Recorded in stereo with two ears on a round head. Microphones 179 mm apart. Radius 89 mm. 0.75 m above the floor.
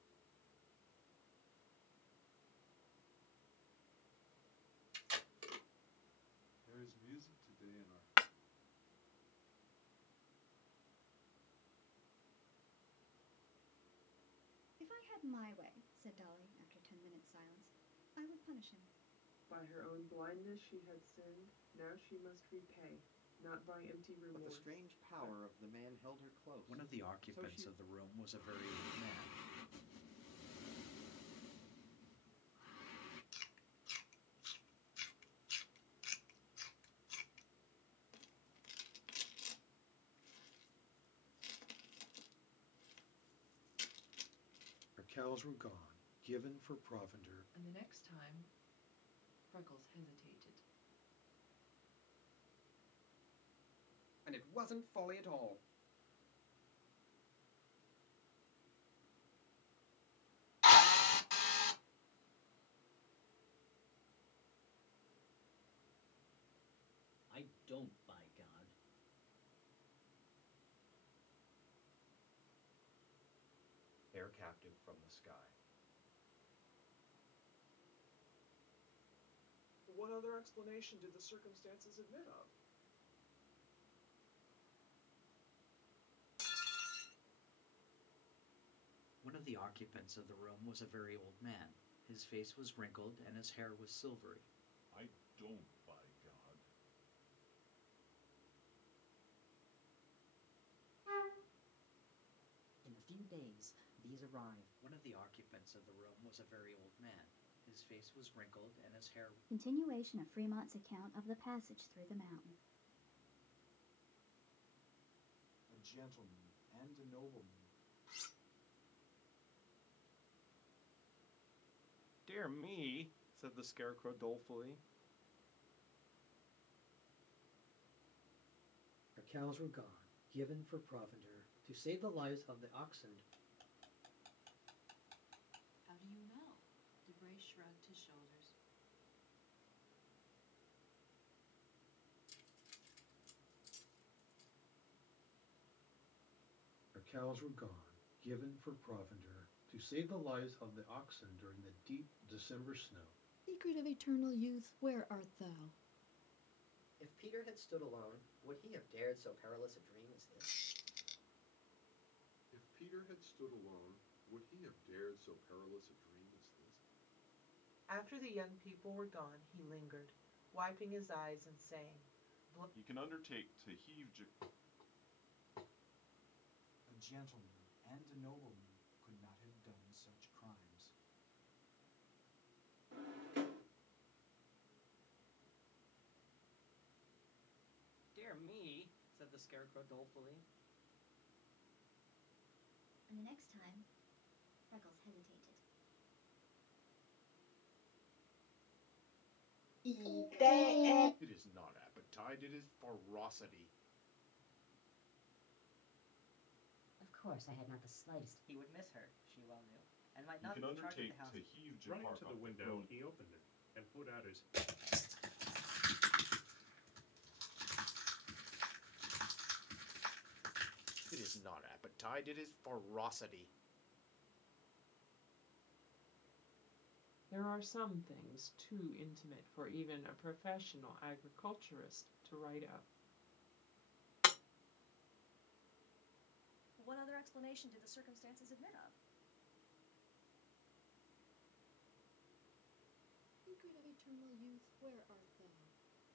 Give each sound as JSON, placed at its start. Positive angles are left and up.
{"t": 4.9, "sound": "tape being pulled", "side_deg": -60, "distance_m": 1.6}
{"t": 6.7, "sound": "a man speaking", "side_deg": 60, "distance_m": 1.6}
{"t": 8.2, "sound": "breaking glass", "side_deg": 85, "distance_m": 0.5}
{"t": 14.8, "sound": "a woman speaking", "side_deg": -35, "distance_m": 0.7}
{"t": 19.5, "sound": "a woman speaking", "side_deg": 55, "distance_m": 2.5}
{"t": 24.3, "sound": "a man speaking", "side_deg": -30, "distance_m": 0.6}
{"t": 26.7, "sound": "a man speaking", "side_deg": 60, "distance_m": 0.8}
{"t": 28.4, "sound": "breathing", "side_deg": 70, "distance_m": 0.8}
{"t": 33.3, "sound": "chewing", "side_deg": 60, "distance_m": 0.7}
{"t": 38.1, "sound": "a rattle", "side_deg": 40, "distance_m": 0.6}
{"t": 45.0, "sound": "a man speaking", "side_deg": 40, "distance_m": 0.6}
{"t": 47.5, "sound": "a woman speaking", "side_deg": 60, "distance_m": 1.9}
{"t": 54.3, "sound": "a man speaking", "side_deg": 45, "distance_m": 0.9}
{"t": 60.6, "sound": "a drill", "side_deg": 50, "distance_m": 2.5}
{"t": 67.3, "sound": "a man speaking", "side_deg": 35, "distance_m": 1.3}
{"t": 74.1, "sound": "a man speaking", "side_deg": 0, "distance_m": 1.6}
{"t": 79.9, "sound": "a woman speaking", "side_deg": 45, "distance_m": 2.5}
{"t": 86.4, "sound": "dishes clattering", "side_deg": 20, "distance_m": 1.4}
{"t": 89.2, "sound": "a man speaking", "side_deg": 70, "distance_m": 1.2}
{"t": 94.9, "sound": "a man speaking", "side_deg": -25, "distance_m": 1.0}
{"t": 101.1, "sound": "a flute", "side_deg": -25, "distance_m": 1.2}
{"t": 102.8, "sound": "a man speaking", "side_deg": -20, "distance_m": 0.7}
{"t": 104.8, "sound": "a man speaking", "side_deg": 55, "distance_m": 1.2}
{"t": 109.5, "sound": "a woman speaking", "side_deg": -15, "distance_m": 0.6}
{"t": 115.7, "sound": "a man speaking", "side_deg": 20, "distance_m": 1.2}
{"t": 118.1, "sound": "cutlery clinking", "side_deg": 80, "distance_m": 1.3}
{"t": 122.3, "sound": "a man speaking", "side_deg": 0, "distance_m": 0.6}
{"t": 129.2, "sound": "a man speaking", "side_deg": -40, "distance_m": 0.9}
{"t": 133.3, "sound": "cutlery clinking", "side_deg": -50, "distance_m": 1.9}
{"t": 135.8, "sound": "a woman speaking", "side_deg": 75, "distance_m": 1.8}
{"t": 142.3, "sound": "keys jangling", "side_deg": 70, "distance_m": 1.7}
{"t": 146.9, "sound": "a man speaking", "side_deg": -10, "distance_m": 1.1}
{"t": 153.5, "sound": "a woman speaking", "side_deg": 40, "distance_m": 0.5}
{"t": 157.0, "sound": "a man speaking", "side_deg": 30, "distance_m": 1.9}
{"t": 160.4, "sound": "a squeak", "side_deg": 45, "distance_m": 0.7}
{"t": 162.5, "sound": "a man speaking", "side_deg": 75, "distance_m": 1.9}
{"t": 167.9, "sound": "a woman speaking", "side_deg": -10, "distance_m": 1.6}
{"t": 172.8, "sound": "a man speaking", "side_deg": 5, "distance_m": 0.9}
{"t": 174.4, "sound": "dishes clattering", "side_deg": 25, "distance_m": 1.7}
{"t": 176.9, "sound": "a man speaking", "side_deg": 20, "distance_m": 1.7}
{"t": 182.9, "sound": "a drawer", "side_deg": -60, "distance_m": 0.7}
{"t": 188.2, "sound": "a man speaking", "side_deg": 50, "distance_m": 1.7}
{"t": 193.1, "sound": "a woman speaking", "side_deg": -55, "distance_m": 2.0}
{"t": 199.8, "sound": "singing", "side_deg": 40, "distance_m": 1.2}
{"t": 201.2, "sound": "a man speaking", "side_deg": -5, "distance_m": 1.0}
{"t": 207.0, "sound": "a woman speaking", "side_deg": 65, "distance_m": 1.1}
{"t": 208.5, "sound": "a man speaking", "side_deg": 0, "distance_m": 1.1}
{"t": 210.4, "sound": "a man speaking", "side_deg": 55, "distance_m": 2.5}
{"t": 211.8, "sound": "a man speaking", "side_deg": 30, "distance_m": 1.3}
{"t": 214.5, "sound": "tearing paper", "side_deg": -50, "distance_m": 1.9}
{"t": 221.1, "sound": "a man speaking", "side_deg": 0, "distance_m": 0.6}
{"t": 227.3, "sound": "a woman speaking", "side_deg": 20, "distance_m": 1.2}
{"t": 234.2, "sound": "breaking glass", "side_deg": 60, "distance_m": 0.8}
{"t": 236.8, "sound": "a woman speaking", "side_deg": 65, "distance_m": 1.3}
{"t": 243.5, "sound": "a woman speaking", "side_deg": -40, "distance_m": 0.9}